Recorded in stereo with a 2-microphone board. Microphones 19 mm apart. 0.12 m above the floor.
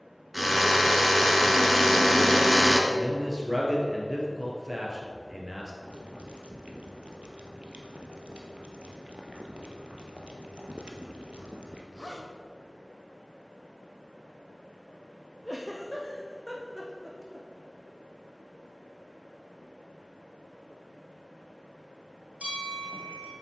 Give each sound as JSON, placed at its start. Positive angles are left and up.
{"t": 0.3, "sound": "a drill", "side_deg": -5, "distance_m": 1.3}
{"t": 2.9, "sound": "a man speaking", "side_deg": -40, "distance_m": 2.5}
{"t": 5.8, "sound": "boiling", "side_deg": -65, "distance_m": 1.5}
{"t": 11.9, "sound": "a zipper", "side_deg": -20, "distance_m": 4.5}
{"t": 15.4, "sound": "a giggle", "side_deg": 10, "distance_m": 2.0}
{"t": 22.4, "sound": "a bell", "side_deg": -80, "distance_m": 4.5}